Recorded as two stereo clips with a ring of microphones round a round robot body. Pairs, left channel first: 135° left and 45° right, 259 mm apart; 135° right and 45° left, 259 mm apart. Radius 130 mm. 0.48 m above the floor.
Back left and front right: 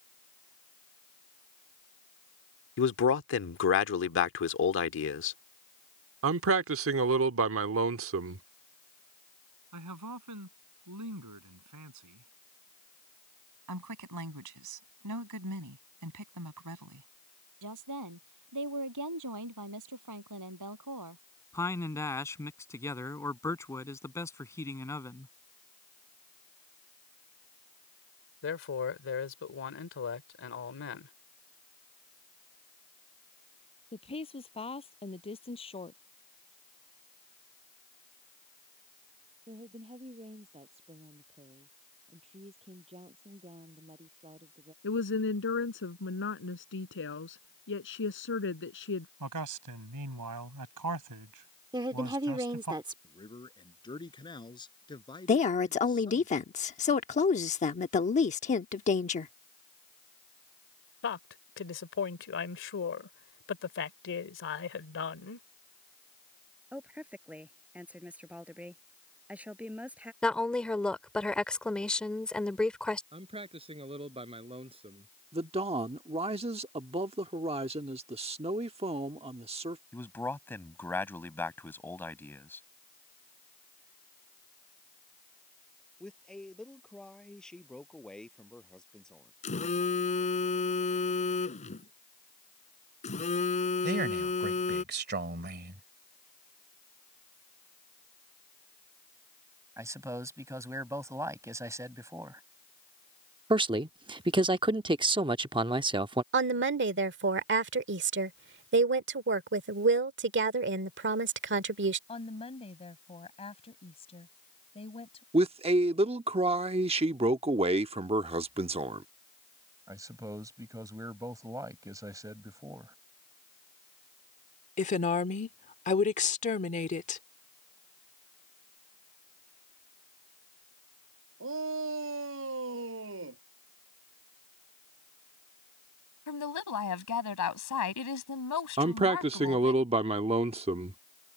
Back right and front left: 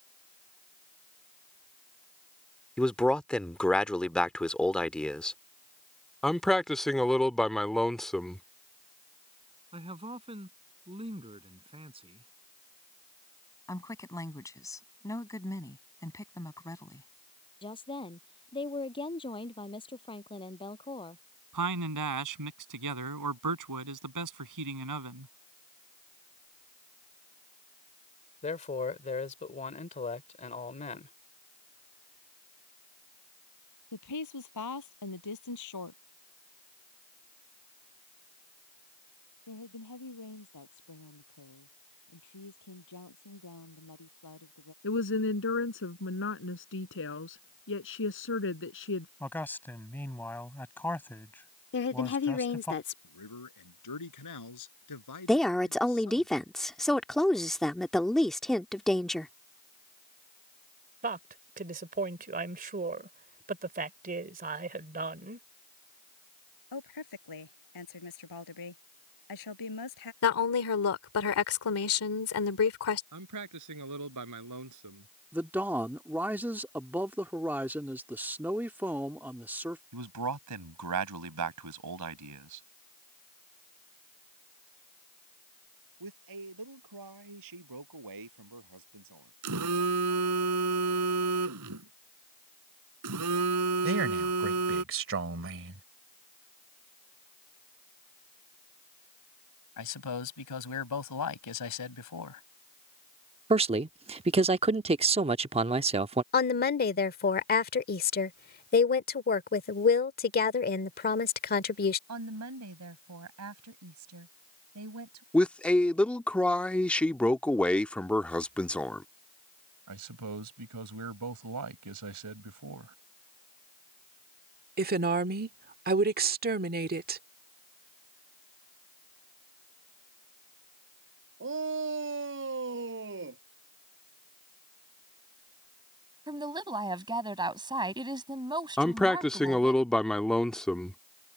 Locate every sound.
2.8 s a man speaking: 140° left
6.2 s a man speaking: 45° right
9.7 s a man speaking: 25° right
13.7 s a woman speaking: 55° right
17.6 s a woman speaking: 65° right
21.5 s a man speaking: 55° left
28.4 s a man speaking: 165° left
33.9 s a woman speaking: 155° right
39.5 s a woman speaking: 115° right
44.8 s a woman speaking: straight behind
49.2 s a man speaking: 55° right
51.7 s a woman speaking: 115° right
53.0 s a man speaking: 150° right
55.3 s a woman speaking: 140° left
61.0 s a woman speaking: 100° left
66.7 s a woman speaking: 130° right
70.2 s a woman speaking: 140° right
73.1 s a man speaking: 25° left
75.3 s a man speaking: 25° right
79.9 s a man speaking: 55° left
86.0 s a man speaking: 45° left
89.4 s a phone buzzing: 70° left
93.8 s a man speaking: 5° left
99.8 s a man speaking: 125° right
103.5 s a man speaking: 5° left
106.3 s a woman speaking: 85° right
112.1 s a woman speaking: 65° left
115.3 s a man speaking: 55° right
119.9 s a man speaking: 30° left
124.8 s a woman speaking: 85° left
131.4 s a shout: straight ahead
136.3 s a woman speaking: 120° left
138.8 s a man speaking: 50° right